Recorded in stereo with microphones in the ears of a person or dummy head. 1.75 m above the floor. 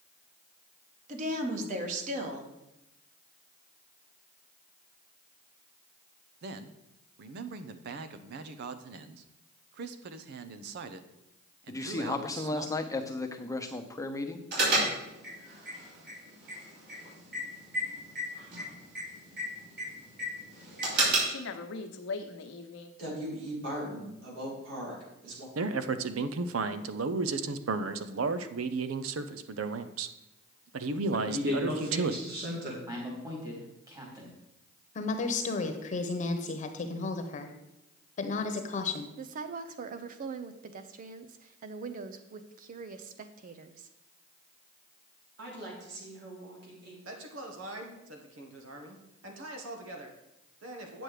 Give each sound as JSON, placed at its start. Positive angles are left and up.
{"t": 1.1, "sound": "a woman speaking", "side_deg": -45, "distance_m": 1.8}
{"t": 6.4, "sound": "a man speaking", "side_deg": -65, "distance_m": 0.8}
{"t": 11.7, "sound": "a man speaking", "side_deg": 15, "distance_m": 0.8}
{"t": 14.5, "sound": "an alarm", "side_deg": -60, "distance_m": 4.5}
{"t": 21.3, "sound": "a woman speaking", "side_deg": 75, "distance_m": 1.0}
{"t": 23.0, "sound": "a woman speaking", "side_deg": -75, "distance_m": 6.0}
{"t": 25.6, "sound": "a man speaking", "side_deg": -85, "distance_m": 0.7}
{"t": 31.1, "sound": "a woman speaking", "side_deg": -60, "distance_m": 2.0}
{"t": 32.9, "sound": "a man speaking", "side_deg": -25, "distance_m": 3.0}
{"t": 35.0, "sound": "a woman speaking", "side_deg": 45, "distance_m": 1.0}
{"t": 39.2, "sound": "a woman speaking", "side_deg": -50, "distance_m": 0.8}
{"t": 45.4, "sound": "a woman speaking", "side_deg": -70, "distance_m": 3.5}
{"t": 47.0, "sound": "a man speaking", "side_deg": -90, "distance_m": 1.7}